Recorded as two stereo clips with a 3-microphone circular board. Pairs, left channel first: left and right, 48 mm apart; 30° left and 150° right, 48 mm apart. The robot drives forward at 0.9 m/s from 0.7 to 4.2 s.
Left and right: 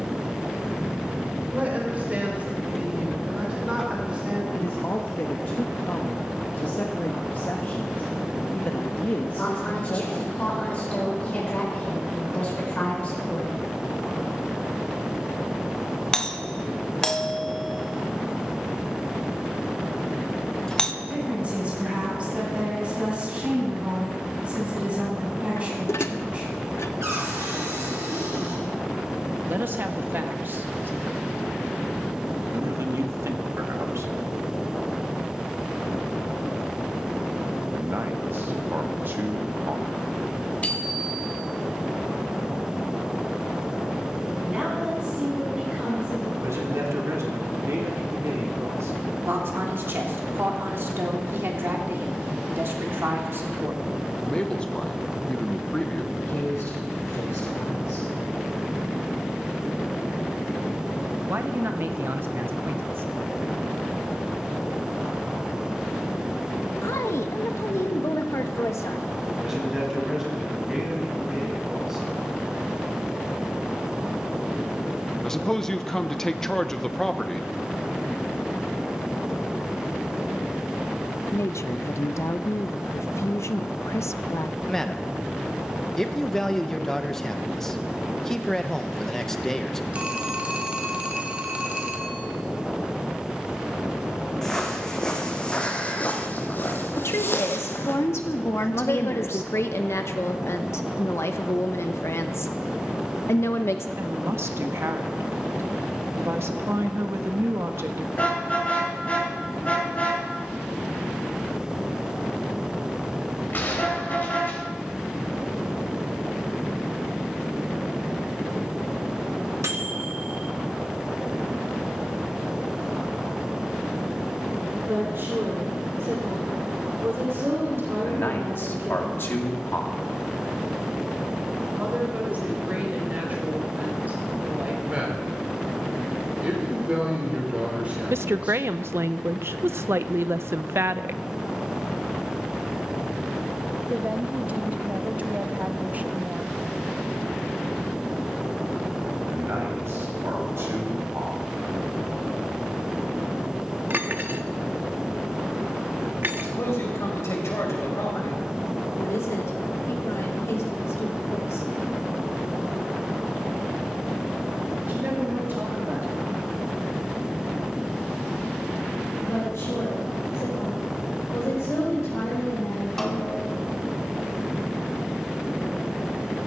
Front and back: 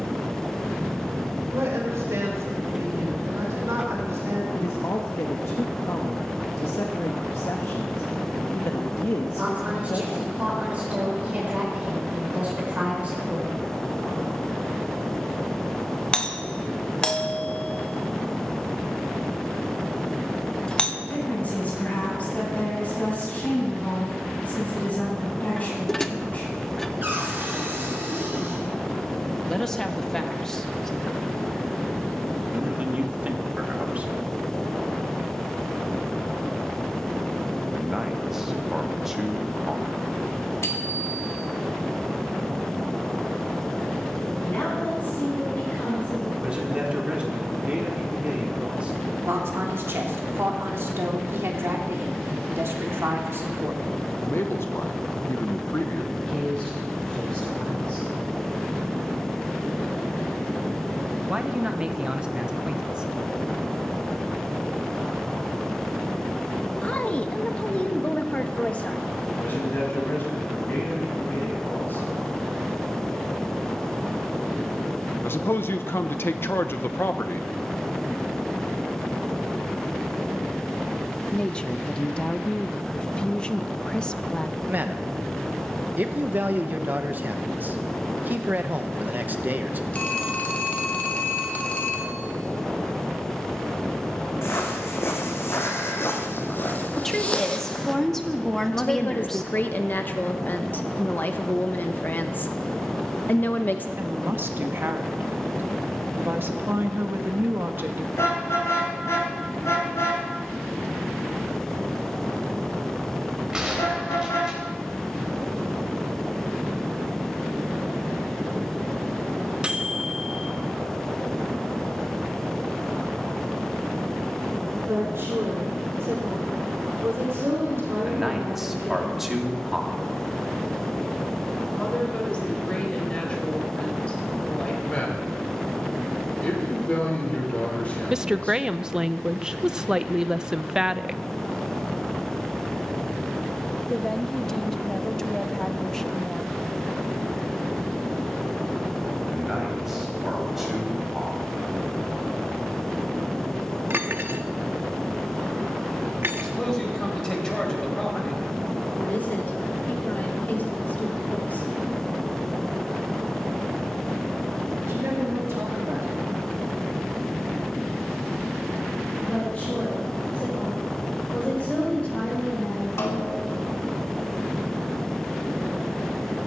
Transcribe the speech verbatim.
Who understands the, and I do not understand it is altogether too common to separate perceptions, even ideas. Someone just departments to hierarchy because the tribe is cool. Difference is perhaps that there is less shame involved since it is unconfessional. Let us have the facts. More than you think, perhaps. The nights are too common. Now let's see what becomes of it. Richard left a written, made a committee across. Marks on his chest, fought on stone, he had dragged in, desperate try for support. Mabel's wife, even with preview. His face lines. Why did you not make the honest man's acquaintance? Hi, I'm Napoleon Bonaparte Froissart. Richard left a written, made a committee across. I suppose you've come to take charge of the property. Nature had endowed me with a fusion of crisp black. Madam, if you value your daughter's happiness, keep her at home for the next day or two. The truth is, Florence was born motherhood is the great and natural event in the life of a woman in France, and no one makes it. And must do Harry by supplying her with a new object of. The nights are too hot. Motherhood is the great and natural event in the life. Madam, if you value your daughter's happiness. Mister Graham's language was slightly less emphatic. The then who deemed never to have had worship more. The nights are too hot. Suppose you've come to take charge of the property. What is it? He cried, hastily stood close. She never will talk about it. But surely, said one, was it so entirely a matter of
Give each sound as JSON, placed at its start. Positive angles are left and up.
{"t": 1.5, "sound": "a woman speaking", "azimuth_deg": -145, "distance_m": 4.0}
{"t": 4.5, "sound": "a man speaking", "azimuth_deg": 45, "distance_m": 1.1}
{"t": 9.4, "sound": "a woman speaking", "azimuth_deg": 150, "distance_m": 4.0}
{"t": 16.1, "sound": "a doorbell", "azimuth_deg": 50, "distance_m": 1.2}
{"t": 21.0, "sound": "a woman speaking", "azimuth_deg": -25, "distance_m": 9.0}
{"t": 25.6, "sound": "dishes clattering", "azimuth_deg": 110, "distance_m": 0.8}
{"t": 27.0, "sound": "a cupboard door", "azimuth_deg": -105, "distance_m": 6.0}
{"t": 29.5, "sound": "a man speaking", "azimuth_deg": -50, "distance_m": 1.5}
{"t": 32.5, "sound": "a man speaking", "azimuth_deg": -90, "distance_m": 1.6}
{"t": 37.7, "sound": "a man speaking", "azimuth_deg": -75, "distance_m": 0.8}
{"t": 40.6, "sound": "a bicycle bell", "azimuth_deg": 35, "distance_m": 2.5}
{"t": 44.4, "sound": "a woman speaking", "azimuth_deg": -20, "distance_m": 8.5}
{"t": 46.4, "sound": "a man speaking", "azimuth_deg": -85, "distance_m": 4.0}
{"t": 49.2, "sound": "a woman speaking", "azimuth_deg": -125, "distance_m": 3.0}
{"t": 54.2, "sound": "a man speaking", "azimuth_deg": 25, "distance_m": 1.1}
{"t": 56.1, "sound": "a woman speaking", "azimuth_deg": 100, "distance_m": 4.0}
{"t": 61.3, "sound": "a man speaking", "azimuth_deg": -90, "distance_m": 0.9}
{"t": 66.8, "sound": "a woman speaking", "azimuth_deg": 90, "distance_m": 1.3}
{"t": 69.3, "sound": "a man speaking", "azimuth_deg": -10, "distance_m": 6.5}
{"t": 75.2, "sound": "a man speaking", "azimuth_deg": 10, "distance_m": 0.9}
{"t": 81.3, "sound": "a woman speaking", "azimuth_deg": 100, "distance_m": 0.6}
{"t": 84.7, "sound": "a man speaking", "azimuth_deg": 170, "distance_m": 1.2}
{"t": 89.9, "sound": "a phone ringing", "azimuth_deg": -30, "distance_m": 2.0}
{"t": 94.4, "sound": "footsteps", "azimuth_deg": 15, "distance_m": 4.0}
{"t": 97.0, "sound": "a woman speaking", "azimuth_deg": 110, "distance_m": 1.8}
{"t": 98.7, "sound": "a woman speaking", "azimuth_deg": 75, "distance_m": 0.9}
{"t": 104.0, "sound": "a woman speaking", "azimuth_deg": -115, "distance_m": 1.4}
{"t": 108.2, "sound": "a car horn", "azimuth_deg": 30, "distance_m": 9.0}
{"t": 113.5, "sound": "a gunshot", "azimuth_deg": 135, "distance_m": 4.0}
{"t": 119.6, "sound": "a microwave", "azimuth_deg": -85, "distance_m": 1.5}
{"t": 124.8, "sound": "a woman speaking", "azimuth_deg": -125, "distance_m": 9.5}
{"t": 128.0, "sound": "a man speaking", "azimuth_deg": 125, "distance_m": 2.5}
{"t": 131.8, "sound": "a woman speaking", "azimuth_deg": -35, "distance_m": 4.5}
{"t": 134.8, "sound": "a man speaking", "azimuth_deg": -30, "distance_m": 4.5}
{"t": 138.1, "sound": "a woman speaking", "azimuth_deg": -80, "distance_m": 0.6}
{"t": 143.9, "sound": "a woman speaking", "azimuth_deg": -50, "distance_m": 0.7}
{"t": 149.3, "sound": "a man speaking", "azimuth_deg": -65, "distance_m": 6.0}
{"t": 153.9, "sound": "cutlery clinking", "azimuth_deg": -125, "distance_m": 0.9}
{"t": 156.4, "sound": "a man speaking", "azimuth_deg": 105, "distance_m": 5.0}
{"t": 158.9, "sound": "a woman speaking", "azimuth_deg": 80, "distance_m": 3.0}
{"t": 164.9, "sound": "a woman speaking", "azimuth_deg": -130, "distance_m": 2.0}
{"t": 169.2, "sound": "a woman speaking", "azimuth_deg": 90, "distance_m": 4.5}
{"t": 173.0, "sound": "a snare drum", "azimuth_deg": 5, "distance_m": 3.0}